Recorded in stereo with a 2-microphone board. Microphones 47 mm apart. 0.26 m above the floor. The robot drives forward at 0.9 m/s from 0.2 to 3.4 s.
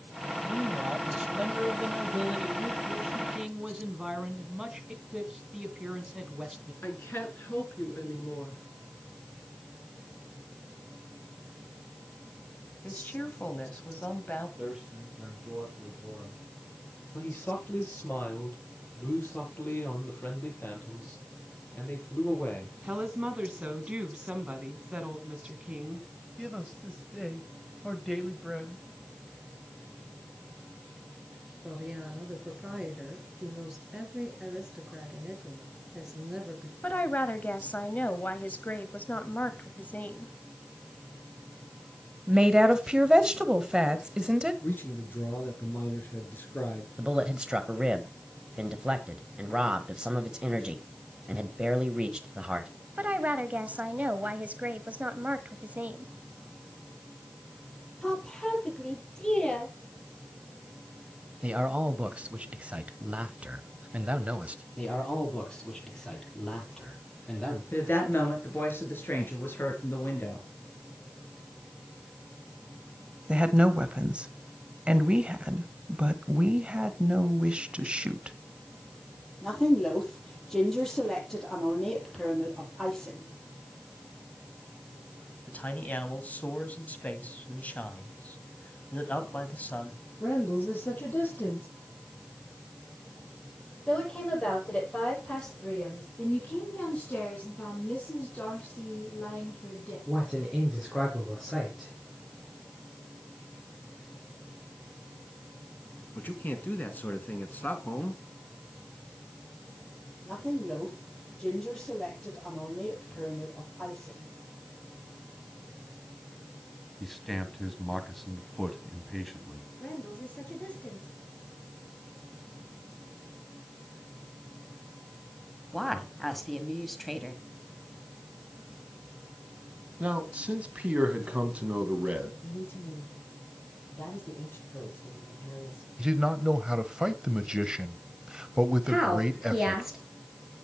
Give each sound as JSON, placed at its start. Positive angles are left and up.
{"t": 0.4, "sound": "a man speaking", "side_deg": -20, "distance_m": 1.5}
{"t": 6.8, "sound": "a woman speaking", "side_deg": 50, "distance_m": 4.0}
{"t": 12.8, "sound": "a woman speaking", "side_deg": 35, "distance_m": 1.8}
{"t": 14.6, "sound": "a man speaking", "side_deg": -20, "distance_m": 5.0}
{"t": 17.1, "sound": "a man speaking", "side_deg": 40, "distance_m": 6.5}
{"t": 22.8, "sound": "a woman speaking", "side_deg": -20, "distance_m": 3.0}
{"t": 26.4, "sound": "a man speaking", "side_deg": 5, "distance_m": 1.4}
{"t": 31.6, "sound": "a woman speaking", "side_deg": -10, "distance_m": 4.5}
{"t": 36.8, "sound": "a woman speaking", "side_deg": 35, "distance_m": 1.1}
{"t": 42.3, "sound": "a woman speaking", "side_deg": -15, "distance_m": 1.2}
{"t": 44.6, "sound": "a man speaking", "side_deg": 45, "distance_m": 4.0}
{"t": 47.0, "sound": "a man speaking", "side_deg": -15, "distance_m": 1.1}
{"t": 53.0, "sound": "a woman speaking", "side_deg": -35, "distance_m": 1.3}
{"t": 58.0, "sound": "a woman speaking", "side_deg": 15, "distance_m": 6.0}
{"t": 61.4, "sound": "a man speaking", "side_deg": -30, "distance_m": 1.1}
{"t": 64.8, "sound": "a man speaking", "side_deg": 15, "distance_m": 8.0}
{"t": 67.7, "sound": "a woman speaking", "side_deg": 50, "distance_m": 4.0}
{"t": 73.3, "sound": "a woman speaking", "side_deg": -25, "distance_m": 1.1}
{"t": 79.4, "sound": "a woman speaking", "side_deg": 10, "distance_m": 7.0}
{"t": 85.5, "sound": "a man speaking", "side_deg": 35, "distance_m": 1.9}
{"t": 90.2, "sound": "a woman speaking", "side_deg": 40, "distance_m": 6.0}
{"t": 93.9, "sound": "a woman speaking", "side_deg": 25, "distance_m": 8.0}
{"t": 96.2, "sound": "a woman speaking", "side_deg": 30, "distance_m": 3.5}
{"t": 100.1, "sound": "a man speaking", "side_deg": 5, "distance_m": 3.5}
{"t": 106.2, "sound": "a man speaking", "side_deg": 40, "distance_m": 2.5}
{"t": 110.2, "sound": "a woman speaking", "side_deg": 5, "distance_m": 7.5}
{"t": 117.0, "sound": "a man speaking", "side_deg": 0, "distance_m": 1.4}
{"t": 119.8, "sound": "a woman speaking", "side_deg": 30, "distance_m": 5.0}
{"t": 125.7, "sound": "a woman speaking", "side_deg": 0, "distance_m": 1.9}
{"t": 130.0, "sound": "a man speaking", "side_deg": -30, "distance_m": 2.0}
{"t": 132.4, "sound": "a man speaking", "side_deg": 50, "distance_m": 6.5}
{"t": 136.0, "sound": "a man speaking", "side_deg": -15, "distance_m": 0.9}
{"t": 138.9, "sound": "a woman speaking", "side_deg": -10, "distance_m": 4.5}